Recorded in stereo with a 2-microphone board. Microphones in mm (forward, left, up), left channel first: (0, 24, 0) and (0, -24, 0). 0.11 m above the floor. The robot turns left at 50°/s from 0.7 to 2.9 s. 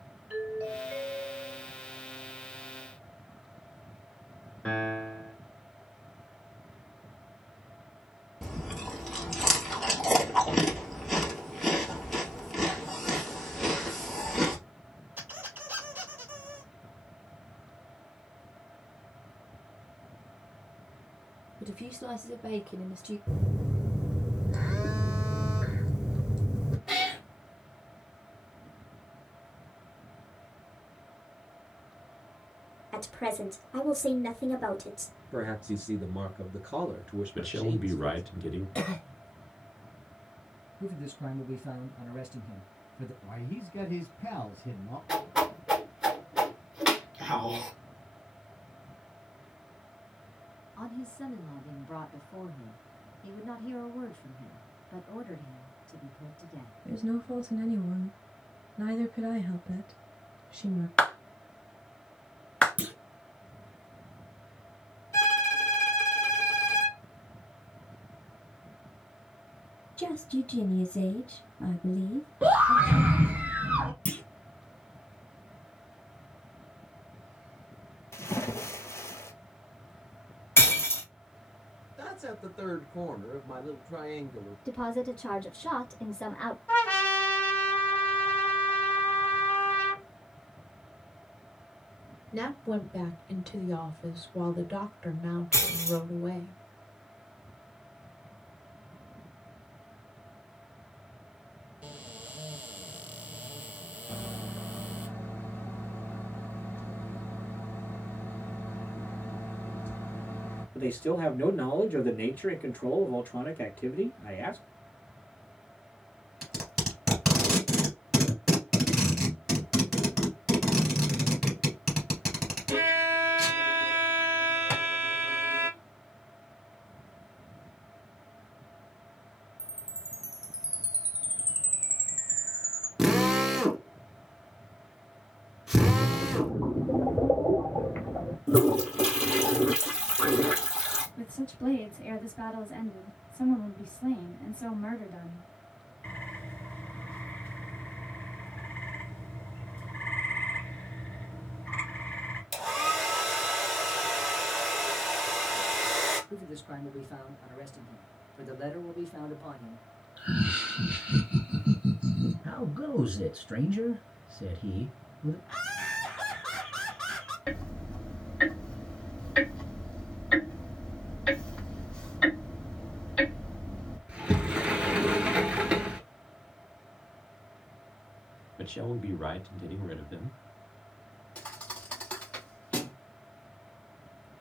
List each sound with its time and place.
0.3 s a doorbell: 25° right (ahead or behind), 2.5 m; by 1.7 s 20° right (ahead or behind), 2.5 m
4.7 s a piano: 25° left (ahead or behind), 0.7 m
8.4 s chewing: 5° left (ahead or behind), 1.3 m
15.2 s a squeak: 35° right (ahead or behind), 1.1 m
21.6 s a woman speaking: 15° right (ahead or behind), 2.0 m
23.3 s a phone buzzing: 15° right (ahead or behind), 0.8 m
26.9 s a cat meowing: 5° right (ahead or behind), 1.4 m
32.9 s a woman speaking: 5° left (ahead or behind), 1.8 m
35.3 s a man speaking: 20° right (ahead or behind), 1.9 m
37.4 s a man speaking: 5° left (ahead or behind), 1.2 m
38.8 s a cough: 20° left (ahead or behind), 1.8 m
40.8 s a man speaking: 15° right (ahead or behind), 2.5 m
43.2 s a man speaking: 35° left (ahead or behind), 2 m
45.1 s a whoosh: 10° right (ahead or behind), 1.1 m
50.8 s a woman speaking: 20° left (ahead or behind), 1.3 m
56.9 s a woman speaking: 15° right (ahead or behind), 1.4 m
61.0 s a clap: 25° left (ahead or behind), 1.1 m
62.8 s a clunk: 30° right (ahead or behind), 0.5 m
65.1 s a violin: 75° left (ahead or behind), 1.0 m
70.0 s a woman speaking: 25° left (ahead or behind), 2 m
72.4 s a scream: 30° right (ahead or behind), 1.2 m
74.0 s a clunk: 30° left (ahead or behind), 0.6 m
78.1 s a splash: 65° left (ahead or behind), 0.6 m
80.6 s breaking glass: 55° left (ahead or behind), 1.0 m
82.0 s a woman speaking: 5° right (ahead or behind), 1.4 m
84.7 s a woman speaking: 25° left (ahead or behind), 1.4 m
86.7 s a trumpet: 30° left (ahead or behind), 1.7 m
92.3 s a woman speaking: centre (ahead or behind), 2.0 m
95.5 s breaking glass: 65° left (ahead or behind), 1.1 m
101.8 s a cupboard door: 25° right (ahead or behind), 1.7 m
104.1 s a microwave: 40° left (ahead or behind), 1.3 m
110.8 s a man speaking: 35° left (ahead or behind), 1.4 m
116.4 s tape being pulled: centre (ahead or behind), 2 m
122.7 s a violin: 45° right (ahead or behind), 0.6 m
124.7 s tapping: 45° left (ahead or behind), 1.3 m
129.6 s a chime: 10° right (ahead or behind), 0.8 m
133.0 s a drill: 5° right (ahead or behind), 0.6 m
135.7 s a splash: 40° left (ahead or behind), 1.6 m
138.5 s a toilet flushing: 10° right (ahead or behind), 1.4 m
141.2 s a woman speaking: 25° left (ahead or behind), 1.9 m
146.0 s a bird: 25° left (ahead or behind), 1.6 m
152.5 s a hair dryer: centre (ahead or behind), 1.3 m
156.3 s a man speaking: 5° left (ahead or behind), 1.2 m
160.2 s laughter: 20° right (ahead or behind), 2 m
162.4 s a man speaking: 20° right (ahead or behind), 1.2 m
165.5 s laughter: 15° left (ahead or behind), 1.1 m
167.5 s ticking: 20° left (ahead or behind), 0.7 m
174.1 s a sliding door: 20° right (ahead or behind), 0.6 m
178.6 s a man speaking: 20° left (ahead or behind), 1.3 m
181.3 s a thud: 25° left (ahead or behind), 1.3 m